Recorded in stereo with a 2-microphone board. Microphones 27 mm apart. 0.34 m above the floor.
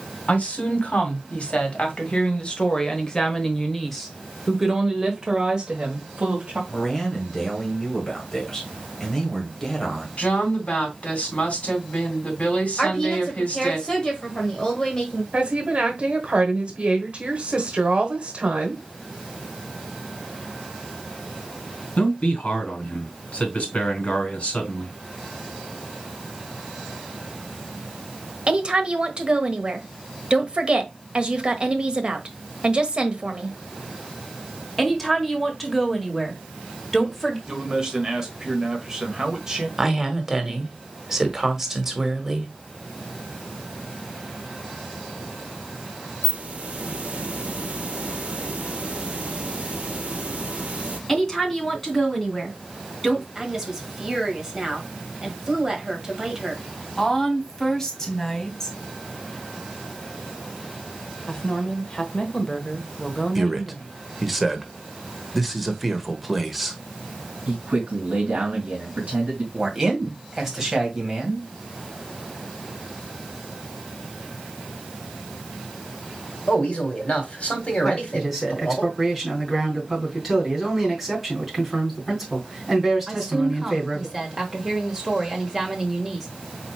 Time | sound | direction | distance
0.3 | a woman speaking | 65° left (ahead or behind) | 2.5 m
6.7 | a man speaking | 15° left (ahead or behind) | 1.8 m
10.2 | a woman speaking | 55° left (ahead or behind) | 3 m
12.8 | a woman speaking | 30° left (ahead or behind) | 1.7 m
15.3 | a woman speaking | 40° right (ahead or behind) | 1.4 m
22.0 | a man speaking | 60° left (ahead or behind) | 2.5 m
28.5 | a woman speaking | 35° right (ahead or behind) | 1.2 m
34.8 | a woman speaking | 5° left (ahead or behind) | 1.7 m
37.5 | a man speaking | 20° right (ahead or behind) | 1.5 m
39.8 | a woman speaking | 10° right (ahead or behind) | 1.5 m
46.2 | a hiss | 45° right (ahead or behind) | 2 m
51.1 | a woman speaking | 15° left (ahead or behind) | 2.5 m
53.4 | a woman speaking | 15° right (ahead or behind) | 1.9 m
57.0 | a woman speaking | 20° left (ahead or behind) | 1.9 m
61.3 | a woman speaking | 35° left (ahead or behind) | 1.3 m
63.4 | a man speaking | centre (ahead or behind) | 1.0 m
67.5 | a man speaking | 50° right (ahead or behind) | 2.5 m
69.5 | a man speaking | 10° right (ahead or behind) | 2.5 m
76.5 | a man speaking | 55° left (ahead or behind) | 2.5 m
77.8 | a man speaking | 5° right (ahead or behind) | 3 m
83.1 | a woman speaking | 5° right (ahead or behind) | 1.2 m